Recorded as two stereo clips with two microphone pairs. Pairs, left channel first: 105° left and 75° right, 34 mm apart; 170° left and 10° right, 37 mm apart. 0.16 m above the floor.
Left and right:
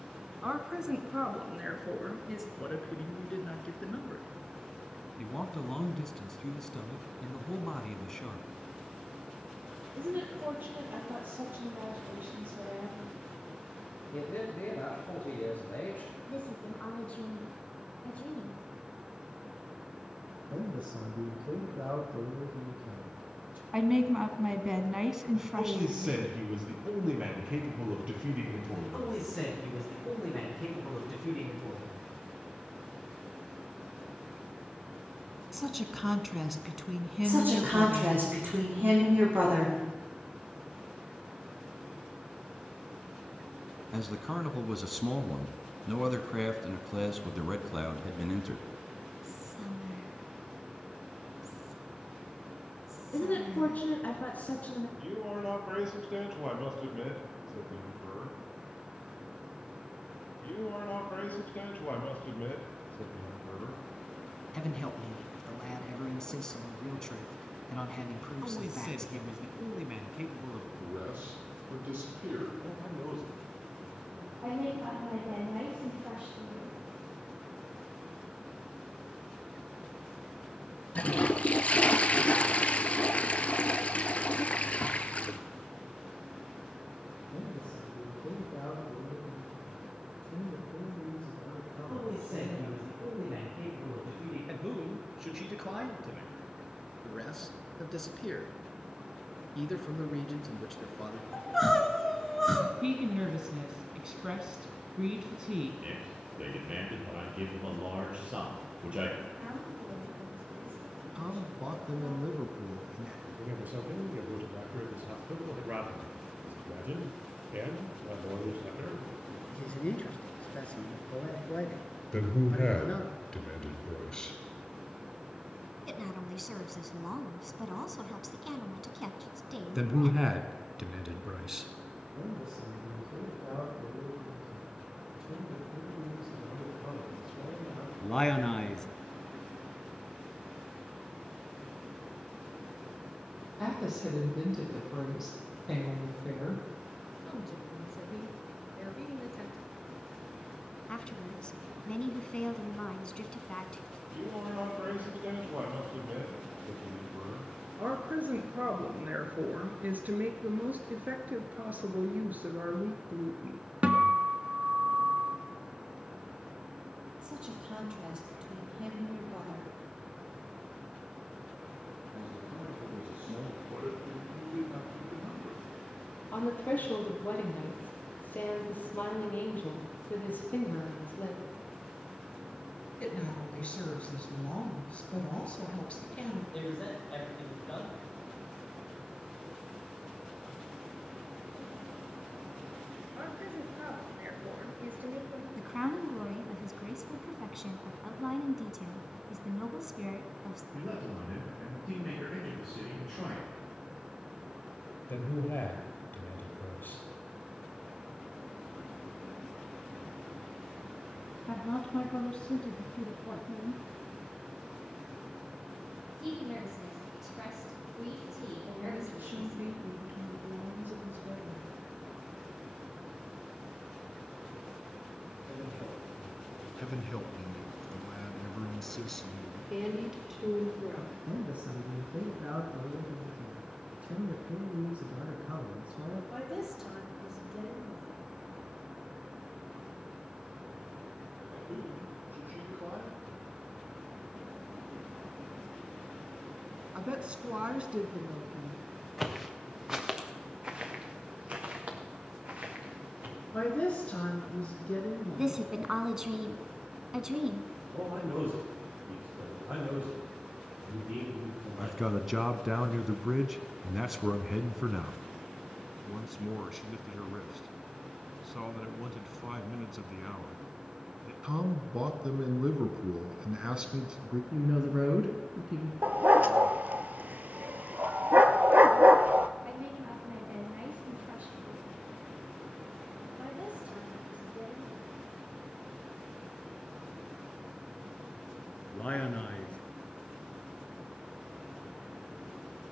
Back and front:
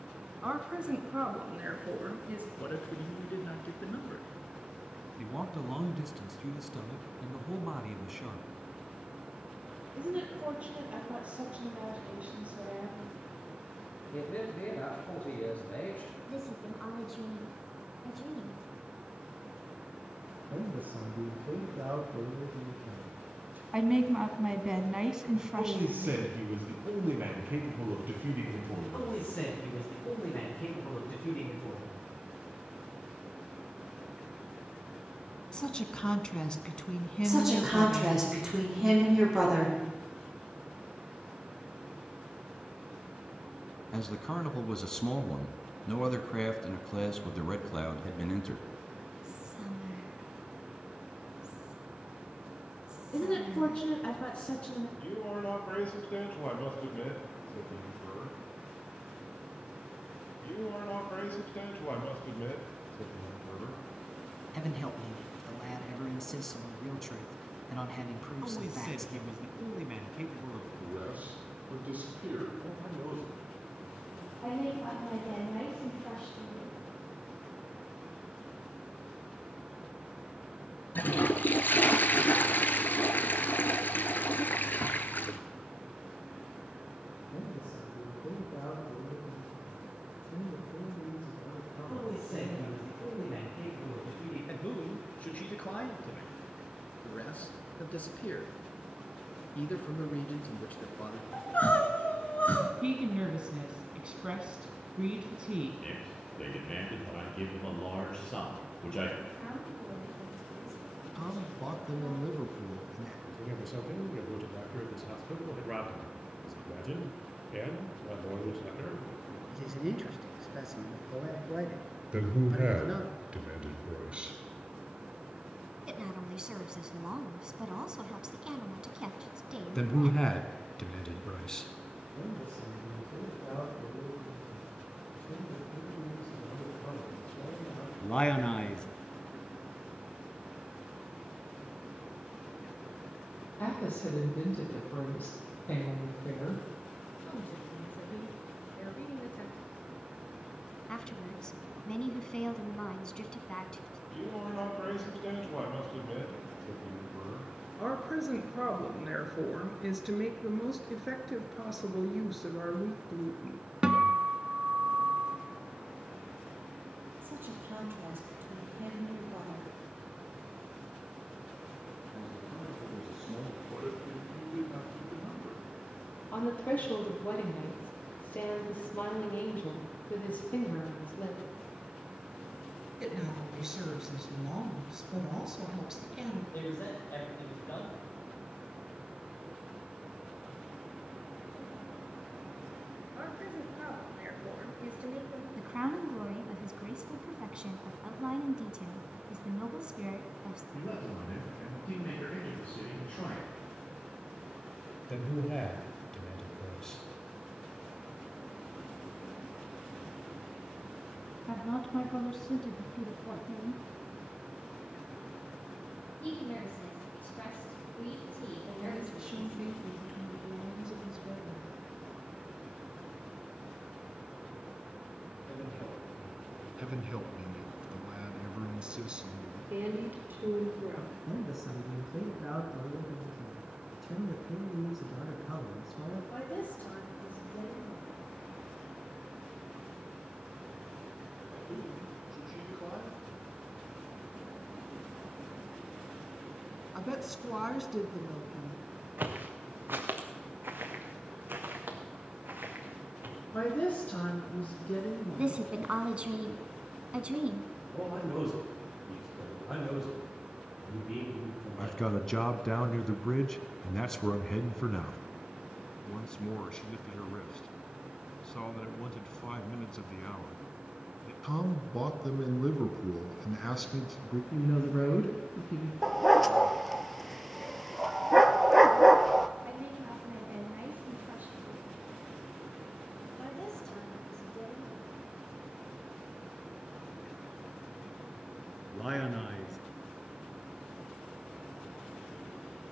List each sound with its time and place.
0.4 s a woman speaking: 40° right, 1.2 m; by 2.5 s 5° left, 2 m
2.6 s a man speaking: 155° left, 1.8 m
5.2 s a man speaking: 60° left, 1.1 m
9.9 s a woman speaking: 65° right, 4.5 m
14.1 s a man speaking: 130° left, 3.5 m
16.3 s a woman speaking: 90° left, 1.7 m
20.5 s a man speaking: 40° right, 4 m
23.7 s a woman speaking: 25° right, 1.1 m
25.3 s a man speaking: 25° right, 3.5 m
28.7 s a man speaking: 155° right, 9 m
35.5 s a woman speaking: 160° right, 1.3 m
37.2 s a woman speaking: 95° right, 7 m
43.9 s a man speaking: 165° right, 1.1 m
49.2 s whispering: 5° right, 1.2 m
53.1 s a woman speaking: 125° left, 1.8 m
55.0 s a man speaking: 150° right, 3.5 m
60.4 s a man speaking: 140° left, 3 m
64.5 s a man speaking: 105° left, 1.3 m
68.2 s a man speaking: 40° right, 1.2 m
70.8 s a man speaking: 55° right, 4.5 m
72.6 s a man speaking: 25° right, 4.5 m
74.4 s a woman speaking: 125° right, 6 m
81.0 s a toilet flushing: 145° left, 0.8 m
87.3 s a man speaking: 160° left, 3.5 m
91.7 s a man speaking: 120° right, 6.5 m
94.5 s a man speaking: 155° right, 3 m
97.0 s a man speaking: straight behind, 1.6 m
101.3 s crying: 170° right, 1.6 m
102.8 s a woman speaking: 25° right, 1.4 m
105.8 s a man speaking: 130° right, 4 m
109.2 s a woman speaking: 110° right, 8.5 m
111.2 s a man speaking: 90° right, 1.2 m
113.3 s a man speaking: 105° right, 2.5 m
119.5 s a man speaking: 60° left, 2 m
122.1 s a man speaking: 40° left, 3 m
125.9 s a woman speaking: 20° left, 1.3 m
129.8 s a man speaking: 145° right, 1.3 m
132.2 s a man speaking: 150° right, 5 m
138.0 s a man speaking: 150° left, 1.1 m
143.6 s a woman speaking: 155° right, 5 m
147.2 s a woman speaking: 170° right, 2.5 m
150.9 s a woman speaking: 125° left, 1.1 m
154.1 s a man speaking: 110° right, 4 m
157.8 s a woman speaking: 100° right, 2.0 m
163.8 s a guitar: 65° right, 1.1 m
167.2 s a woman speaking: 15° right, 5 m
172.1 s a man speaking: 95° right, 2.5 m
173.7 s a man speaking: 90° right, 6 m
176.3 s a woman speaking: 135° left, 4 m
183.0 s a woman speaking: 60° left, 3 m
186.5 s a man speaking: 170° left, 6.5 m
193.1 s a woman speaking: 55° right, 2.5 m
195.6 s a woman speaking: straight ahead, 1.4 m
200.7 s a man speaking: 150° right, 9 m
205.1 s a man speaking: 95° left, 3.5 m
211.5 s a woman speaking: 110° left, 1.3 m
216.2 s a woman speaking: 155° right, 8 m
218.7 s a woman speaking: 80° right, 3.5 m
225.5 s a man speaking: 160° right, 9 m
226.8 s a man speaking: 30° left, 1.3 m
229.7 s a woman speaking: straight ahead, 3.5 m
231.3 s a man speaking: 100° right, 2 m
236.3 s a woman speaking: 155° right, 4 m
241.5 s a man speaking: 95° right, 6.5 m
246.9 s a woman speaking: 95° right, 1.2 m
249.2 s footsteps: 15° left, 2.0 m; by 253.4 s 40° right, 4 m
253.5 s a woman speaking: 150° left, 2.5 m
255.4 s a woman speaking: 10° right, 1.3 m
257.9 s a man speaking: 100° right, 8.5 m
261.8 s a man speaking: 150° right, 1.0 m
266.1 s a man speaking: 160° right, 1.1 m
271.4 s a man speaking: 115° right, 1.2 m
274.5 s a woman speaking: 145° right, 1.6 m
276.0 s a dog barking: 110° right, 0.7 m
279.6 s a woman speaking: 40° right, 3 m
283.4 s a woman speaking: 125° right, 3.5 m
288.9 s a man speaking: 75° left, 1.8 m